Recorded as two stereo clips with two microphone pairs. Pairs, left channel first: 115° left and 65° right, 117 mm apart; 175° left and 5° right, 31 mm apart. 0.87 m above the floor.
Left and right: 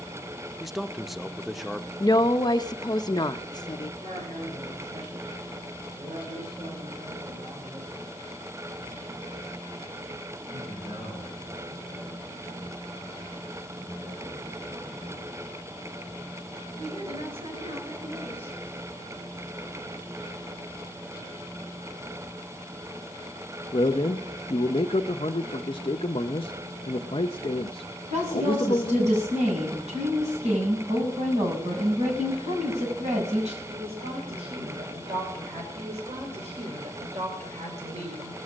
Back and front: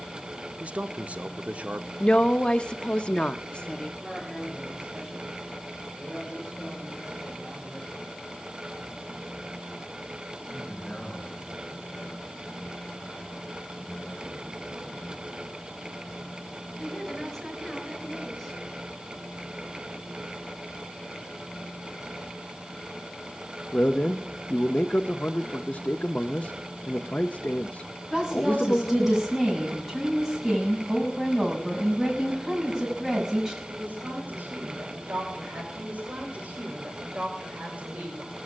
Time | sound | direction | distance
0.6 | a man speaking | 20° left | 0.8 m
2.0 | a woman speaking | 145° left | 0.6 m
4.0 | a man speaking | 90° right | 10 m
10.5 | a man speaking | 115° right | 4 m
16.8 | a woman speaking | 105° right | 8 m
23.7 | a man speaking | 145° left | 0.6 m
28.1 | a woman speaking | 80° right | 6.5 m
33.7 | a woman speaking | 40° right | 4.5 m
35.8 | a woman speaking | 45° right | 3.5 m